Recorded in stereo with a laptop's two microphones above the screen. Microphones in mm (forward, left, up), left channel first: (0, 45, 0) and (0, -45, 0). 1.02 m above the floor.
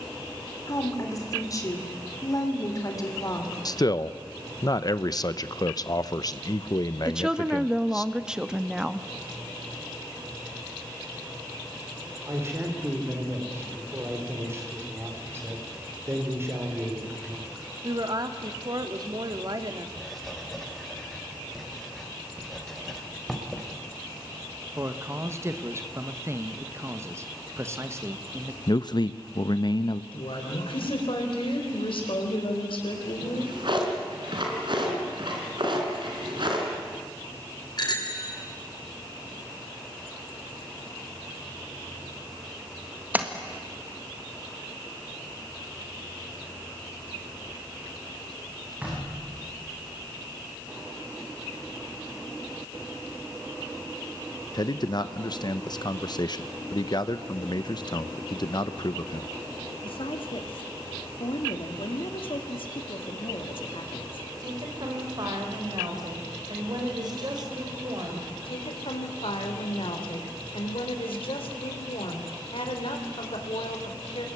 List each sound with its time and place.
0.7 s a woman speaking: 40° left (ahead or behind), 2.5 m
3.6 s a man speaking: 45° left (ahead or behind), 0.8 m
7.0 s a woman speaking: 10° right (ahead or behind), 1.4 m
12.3 s a man speaking: 30° right (ahead or behind), 3.5 m
17.8 s a woman speaking: 50° right (ahead or behind), 2 m
20.0 s writing: centre (ahead or behind), 3.5 m
24.8 s a man speaking: 30° right (ahead or behind), 1.3 m
28.7 s a man speaking: 50° left (ahead or behind), 0.7 m
30.1 s a woman speaking: 70° left (ahead or behind), 4 m
33.2 s a drawer: 60° right (ahead or behind), 4.5 m
37.8 s a bicycle bell: 50° left (ahead or behind), 8 m
43.1 s a splash: 20° right (ahead or behind), 1.6 m
48.8 s knocking: 15° right (ahead or behind), 7 m
54.5 s a man speaking: 50° left (ahead or behind), 0.9 m
59.8 s a woman speaking: 70° left (ahead or behind), 2.5 m
64.4 s a woman speaking: 50° right (ahead or behind), 4.5 m
68.5 s a woman speaking: 80° left, 4 m